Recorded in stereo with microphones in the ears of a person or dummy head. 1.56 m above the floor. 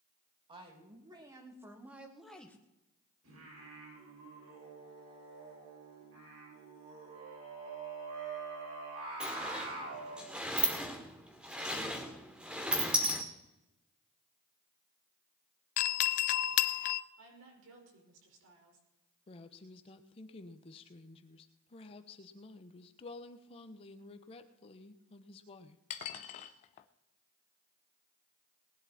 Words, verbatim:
I ran for my life. I am not guilty, Mister Styles. Perhaps he was not thinking of the strangers. Perhaps his mind was dwelling fondly and regretfully on his wife.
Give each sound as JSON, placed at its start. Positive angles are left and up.
{"t": 0.5, "sound": "a woman speaking", "side_deg": -25, "distance_m": 3.0}
{"t": 3.2, "sound": "singing", "side_deg": -75, "distance_m": 7.0}
{"t": 9.2, "sound": "a sliding door", "side_deg": -5, "distance_m": 1.5}
{"t": 15.8, "sound": "a doorbell", "side_deg": 40, "distance_m": 0.6}
{"t": 17.2, "sound": "a woman speaking", "side_deg": -75, "distance_m": 5.0}
{"t": 19.3, "sound": "a woman speaking", "side_deg": 30, "distance_m": 1.1}
{"t": 25.9, "sound": "dishes clattering", "side_deg": 30, "distance_m": 0.6}